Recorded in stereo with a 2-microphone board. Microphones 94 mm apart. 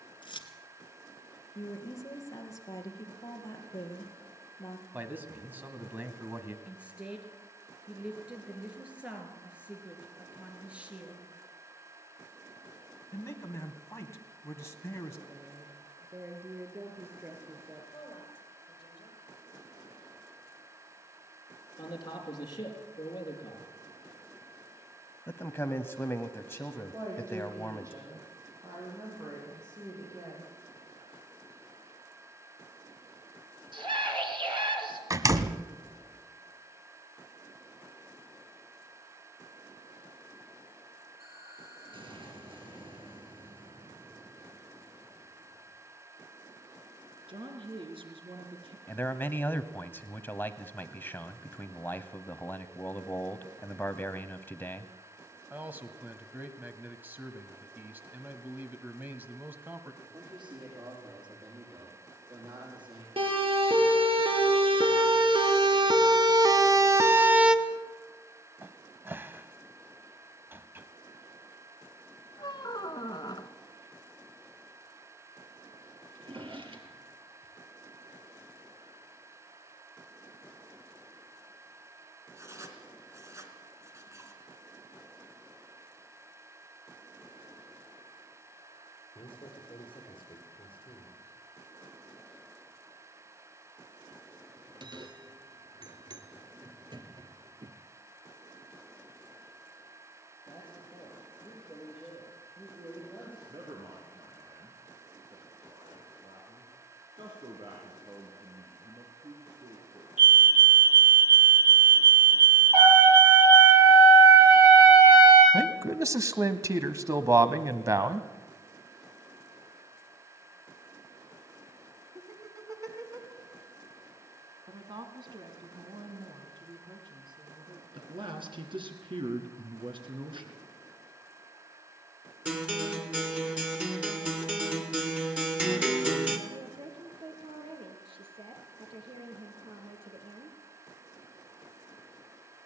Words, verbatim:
You are easily satisfied if you call that good, nothing. By this means, some of the blame for what he. Instead, he lifted the little son of Sigurd upon his shield. And make a man fight where despair is. There, there, dear, don't distress yourself. All right, Ginger. On the top was a ship or a weathercock. Let them come in swimming with their children, if they are warm and gentle. I remember it and see it again. John Hayes was one of the... And there are many other points in which a likeness might be shown between the life of the Hellenic world of old and the barbarian of today. I also plant a great magnetic survey of the East, and I believe it remains the most comfortable. What you see above hills have been rebuilt, though not on the same... Northwest of thirty-second Street, class three. That's the point. He's killing Jill. He really was. Never mind, my friend. Just go back and tell him to me. You must prove still first. Thank goodness exclaimed Teeter, still bobbing and bowing. At last, he disappeared in the Western Ocean. "You're breaking faith already," she said, after hearing him calmly to the end.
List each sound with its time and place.
0.2 s keys jangling: 55° left (ahead or behind), 2 m
1.6 s a woman speaking: 35° left (ahead or behind), 4 m
4.9 s a man speaking: 20° right (ahead or behind), 1.7 m
6.7 s a woman speaking: 15° right (ahead or behind), 4 m
13.1 s a man speaking: 30° left (ahead or behind), 2.0 m
15.3 s a woman speaking: 25° right (ahead or behind), 5.5 m
17.9 s a woman speaking: 50° left (ahead or behind), 6.5 m
21.8 s a man speaking: 40° left (ahead or behind), 4 m
25.3 s a man speaking: 25° left (ahead or behind), 1.0 m
26.9 s a woman speaking: 30° right (ahead or behind), 9 m
33.7 s a scream: 55° right (ahead or behind), 3 m
35.1 s a door slam: 35° right (ahead or behind), 1.0 m
41.2 s an explosion: 65° right (ahead or behind), 4.5 m
47.3 s a woman speaking: 65° right (ahead or behind), 3 m
48.9 s a man speaking: 20° left (ahead or behind), 1.1 m
55.5 s a man speaking: 20° right (ahead or behind), 1.3 m
60.0 s a man speaking: 50° right (ahead or behind), 8.5 m
63.2 s a siren: 75° right (ahead or behind), 5 m; by 67.6 s 10° right (ahead or behind), 1.5 m
68.6 s a cupboard door: 25° right (ahead or behind), 0.7 m
72.4 s a squeak: 50° left (ahead or behind), 1.1 m
76.2 s a drawer: 65° right (ahead or behind), 3 m
82.3 s writing: 35° right (ahead or behind), 3 m
89.2 s a man speaking: 55° left (ahead or behind), 4.5 m
94.6 s a bell: 50° right (ahead or behind), 1.5 m
100.5 s a man speaking: 20° right (ahead or behind), 6 m
103.5 s a man speaking: 60° right (ahead or behind), 3.5 m
110.2 s a fire alarm: 15° right (ahead or behind), 2 m
112.7 s a trumpet: 25° right (ahead or behind), 6.5 m
115.5 s a man speaking: 35° right (ahead or behind), 1.1 m
122.2 s laughter: 40° right (ahead or behind), 2.5 m
124.7 s a woman speaking: 55° right (ahead or behind), 2.5 m
127.9 s a man speaking: 60° right (ahead or behind), 3 m
132.4 s a guitar: 15° right (ahead or behind), 3 m
136.5 s a woman speaking: 70° right (ahead or behind), 3 m